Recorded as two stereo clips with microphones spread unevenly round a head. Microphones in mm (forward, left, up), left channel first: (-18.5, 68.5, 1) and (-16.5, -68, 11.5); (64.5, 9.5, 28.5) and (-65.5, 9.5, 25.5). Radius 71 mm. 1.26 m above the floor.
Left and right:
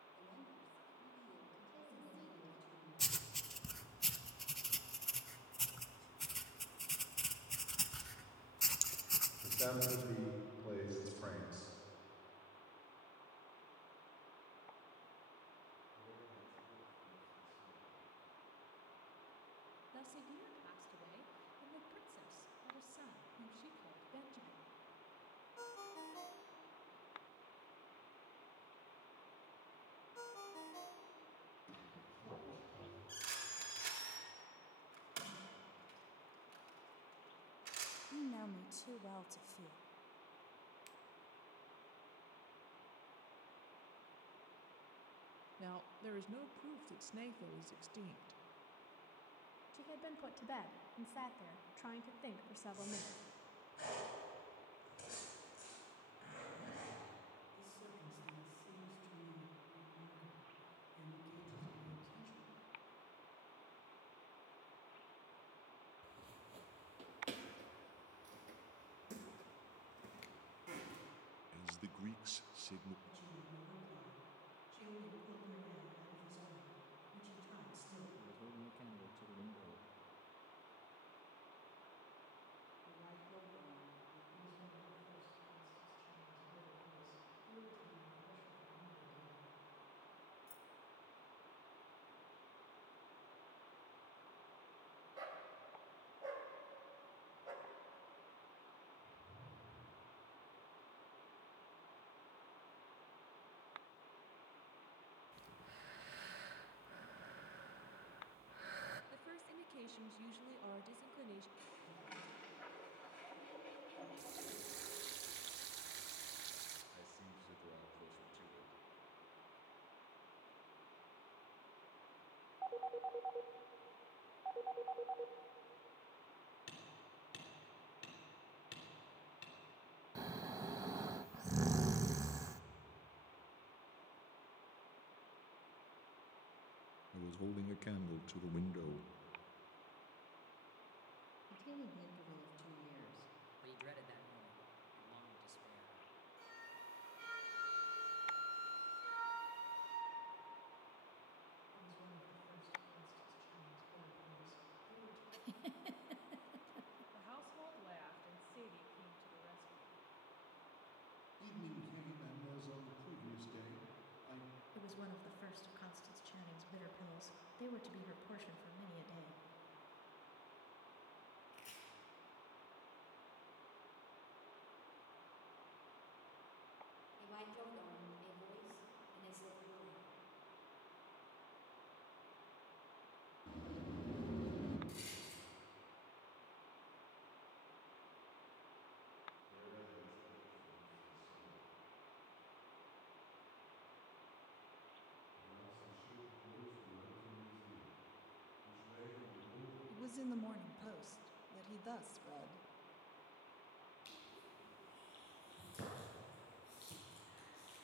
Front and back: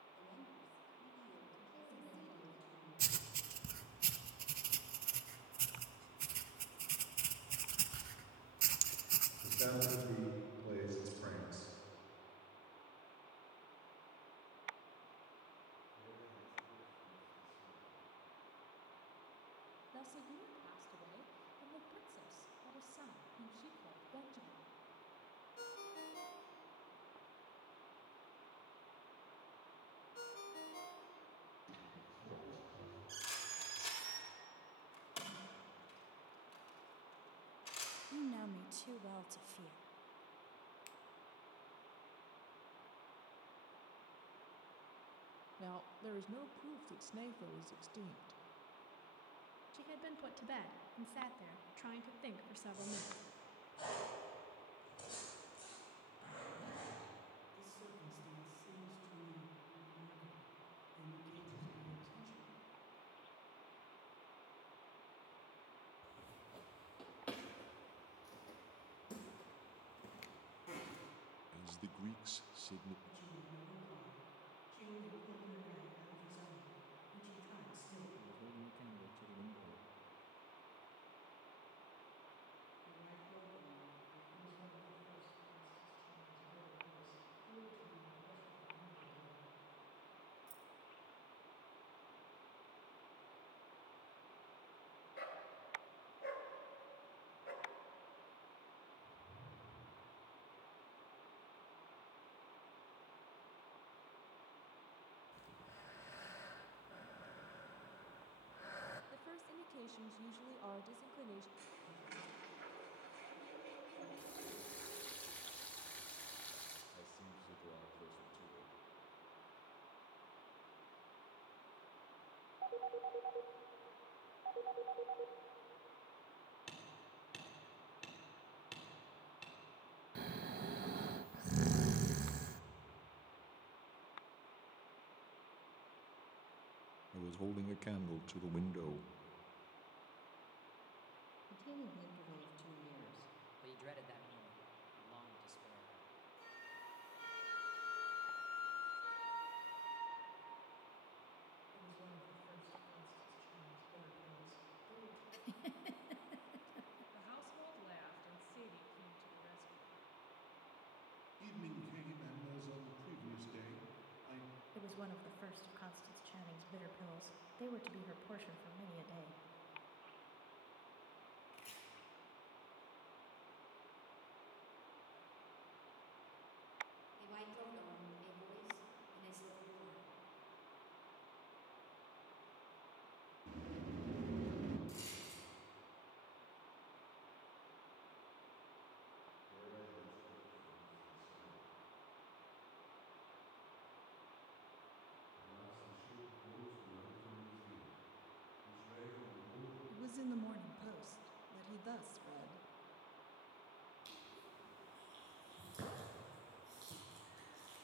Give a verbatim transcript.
The sound of the beat plays its pranks. Thus a year passed away, and the princess had a son whom she called Benjamin. You know me too well to fear. Now, there is no proof that Snaefell is extinct. She had been put to bed and sat there, trying to think for several minutes. This circumstance seems to me remarkable and engages my attention. As the Greeks signal... She will open her head out of his eye, which he tried still. Holding a candle to the window. The white woman, who was one of the first fastest trains to go to Paris, appeared to be fresh from the window. First indications usually are disinclination. I seem to draw closer to it. I was holding a candle to the window. Between the interval of two years. But he dreaded that moment, a long despair. It was one of the first fastest trains to go to Paris. The household laughed, and Sadie came to the rescue. Evening came, and as on the previous day, I... It was one of the first of Constance Channing's bitter pills. They were to be her portion for many a day. A white cloaked arm, a voice, and a silver word. It was in the Morning Post that he thus read.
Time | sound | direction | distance
0.1 | a woman speaking | 30° left | 3 m
1.6 | a woman speaking | 25° right | 7.5 m
3.0 | writing | straight behind | 1.2 m
9.4 | a man speaking | 170° left | 4.5 m
15.9 | a man speaking | 35° left | 9.5 m
19.9 | a woman speaking | 115° right | 2 m
25.6 | a ringtone | 20° left | 1.2 m
31.7 | a squeak | 170° left | 3.5 m
33.2 | a rattle | 50° right | 4 m
38.1 | a woman speaking | 160° left | 0.7 m
40.9 | a finger snap | straight ahead | 0.5 m
45.6 | a woman speaking | 115° right | 0.7 m
49.7 | a woman speaking | 165° left | 1.2 m
52.7 | a zipper | 55° left | 7 m
57.5 | a man speaking | 115° left | 5 m
61.3 | a whoosh | 10° right | 0.7 m
66.0 | footsteps | 115° right | 1.6 m
70.2 | a finger snap | 40° left | 0.7 m
71.5 | a man speaking | 125° right | 0.6 m
73.0 | a woman speaking | 35° right | 6.5 m
78.2 | a man speaking | 175° right | 1.1 m
82.9 | a woman speaking | 20° left | 2.5 m
84.3 | a woman speaking | 55° left | 8 m
90.5 | keys jangling | 140° left | 1.8 m
95.2 | a dog barking | 20° right | 3 m
99.0 | a whoosh | 35° right | 1.7 m
105.3 | breathing | 70° right | 0.7 m
109.1 | a woman speaking | 110° right | 0.9 m
111.6 | dishes clattering | 175° left | 4.5 m
114.2 | a running tap | 80° right | 1.3 m
116.9 | a man speaking | 60° right | 2.5 m
122.6 | a phone ringing | 160° right | 0.9 m
126.7 | hammering | 85° left | 3.5 m
130.2 | snoring | 155° right | 0.5 m
137.1 | a man speaking | 90° left | 0.6 m
141.5 | a woman speaking | 50° left | 1.7 m
143.6 | a man speaking | 95° right | 1.4 m
146.4 | a flute | 55° right | 8 m
151.7 | a woman speaking | 105° left | 5.5 m
155.3 | a giggle | 35° right | 0.9 m
157.1 | a woman speaking | 5° right | 1.9 m
161.4 | a man speaking | 145° left | 3 m
164.8 | a woman speaking | 100° left | 1.6 m
171.5 | chopping | 45° left | 4.5 m
177.2 | a woman speaking | 140° left | 4.5 m
183.5 | a sliding door | 150° left | 2.5 m
184.9 | a rattle | 70° left | 5.5 m
189.5 | a man speaking | 55° right | 5 m
195.4 | a man speaking | 100° left | 7 m
199.9 | a woman speaking | straight behind | 1.5 m
204.1 | crushing | 115° left | 9.5 m